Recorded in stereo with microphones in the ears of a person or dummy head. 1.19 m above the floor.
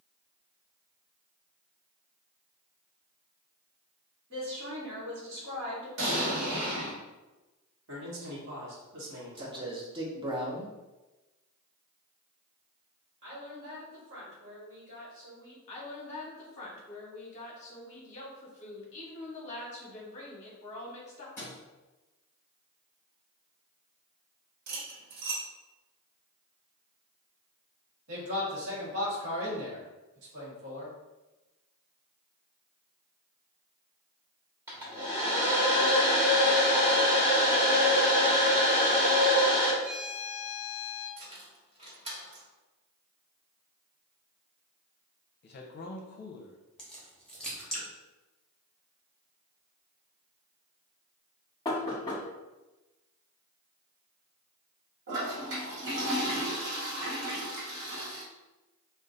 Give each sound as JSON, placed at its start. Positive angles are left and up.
{"t": 4.3, "sound": "a woman speaking", "side_deg": -60, "distance_m": 1.3}
{"t": 6.0, "sound": "an explosion", "side_deg": -75, "distance_m": 1.3}
{"t": 7.9, "sound": "a man speaking", "side_deg": -65, "distance_m": 1.3}
{"t": 9.4, "sound": "a man speaking", "side_deg": -30, "distance_m": 0.7}
{"t": 13.2, "sound": "a woman speaking", "side_deg": -60, "distance_m": 1.5}
{"t": 15.7, "sound": "a woman speaking", "side_deg": 35, "distance_m": 0.9}
{"t": 21.4, "sound": "a thud", "side_deg": 10, "distance_m": 1.1}
{"t": 24.7, "sound": "cutlery clinking", "side_deg": -55, "distance_m": 0.8}
{"t": 28.1, "sound": "a man speaking", "side_deg": -65, "distance_m": 1.4}
{"t": 34.7, "sound": "a hair dryer", "side_deg": -15, "distance_m": 1.0}
{"t": 39.8, "sound": "a violin", "side_deg": -70, "distance_m": 1.0}
{"t": 41.2, "sound": "keys jangling", "side_deg": -35, "distance_m": 1.2}
{"t": 45.4, "sound": "a man speaking", "side_deg": 45, "distance_m": 0.6}
{"t": 46.8, "sound": "a crack", "side_deg": 0, "distance_m": 0.9}
{"t": 51.6, "sound": "knocking", "side_deg": 25, "distance_m": 0.7}
{"t": 55.1, "sound": "a toilet flushing", "side_deg": -75, "distance_m": 1.5}